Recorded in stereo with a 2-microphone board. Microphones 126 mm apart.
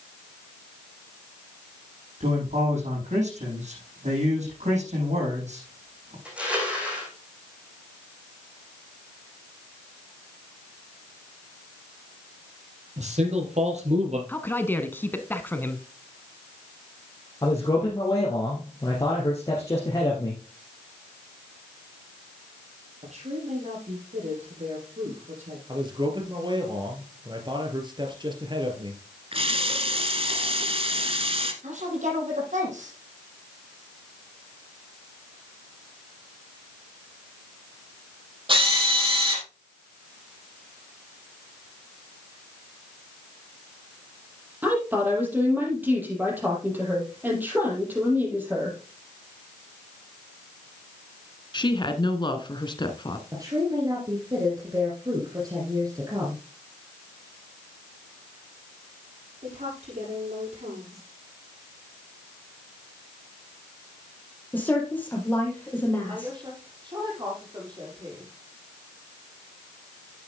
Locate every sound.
2.2 s a man speaking: 65° right (ahead or behind), 7.5 m
6.2 s crushing: 10° right (ahead or behind), 4 m
13.0 s a man speaking: 65° right (ahead or behind), 4 m
14.3 s a man speaking: 15° left (ahead or behind), 1.2 m
17.4 s a man speaking: 30° left (ahead or behind), 3 m
23.0 s a woman speaking: 65° right (ahead or behind), 6 m
25.7 s a man speaking: 35° right (ahead or behind), 3 m
29.3 s a running tap: 50° right (ahead or behind), 1.3 m
31.6 s a woman speaking: 70° right (ahead or behind), 6 m
38.5 s a drill: 40° right (ahead or behind), 4.5 m
44.6 s a woman speaking: 15° right (ahead or behind), 5 m
51.5 s a woman speaking: 40° left (ahead or behind), 1.3 m
53.3 s a woman speaking: 30° right (ahead or behind), 2.5 m
59.4 s a woman speaking: 60° right (ahead or behind), 7.5 m
64.5 s a woman speaking: 15° left (ahead or behind), 4 m
66.1 s a woman speaking: 35° right (ahead or behind), 6 m